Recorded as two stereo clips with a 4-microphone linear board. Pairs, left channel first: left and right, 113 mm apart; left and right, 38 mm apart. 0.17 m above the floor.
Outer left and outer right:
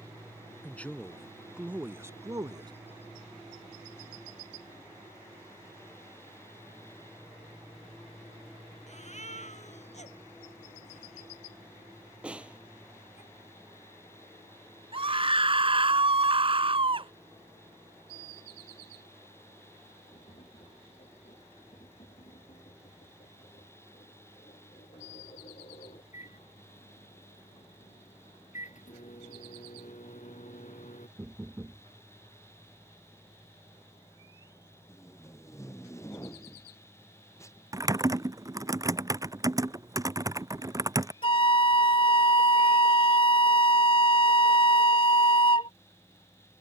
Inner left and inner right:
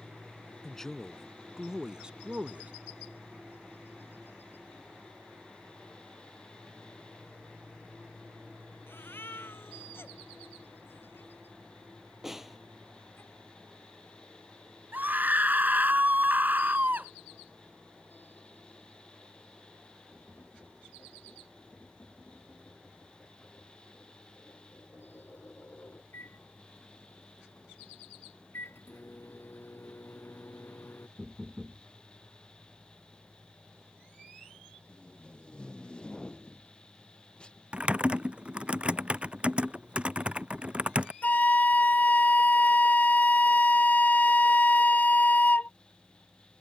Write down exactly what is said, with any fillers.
Jove, glorious, glorious.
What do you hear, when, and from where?
0.6 s a man speaking: 15° left (ahead or behind); by 2.7 s 40° right (ahead or behind)
8.9 s a baby crying: 70° left (ahead or behind)
12.2 s a snare drum: 10° right (ahead or behind)
14.9 s a scream: 50° right (ahead or behind)
20.1 s tapping: 65° left (ahead or behind)
26.1 s a microwave: 85° left
31.2 s knocking: 15° right (ahead or behind)
34.9 s tape being pulled: 25° left (ahead or behind)
37.7 s typing on a keyboard: 30° right (ahead or behind)
41.2 s a flute: 45° left (ahead or behind)